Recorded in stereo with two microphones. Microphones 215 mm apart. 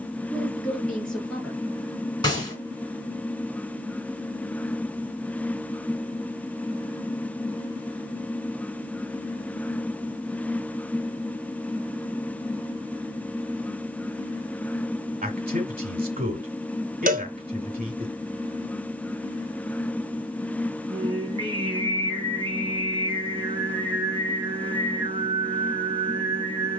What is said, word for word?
You're being so clever. Activity is good. Inactivity is...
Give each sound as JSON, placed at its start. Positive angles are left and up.
{"t": 0.3, "sound": "a woman speaking", "side_deg": 5, "distance_m": 3.5}
{"t": 2.2, "sound": "a gunshot", "side_deg": 20, "distance_m": 3.0}
{"t": 15.2, "sound": "a man speaking", "side_deg": -45, "distance_m": 1.8}
{"t": 17.1, "sound": "a cowbell", "side_deg": -40, "distance_m": 0.9}
{"t": 20.9, "sound": "singing", "side_deg": -25, "distance_m": 3.0}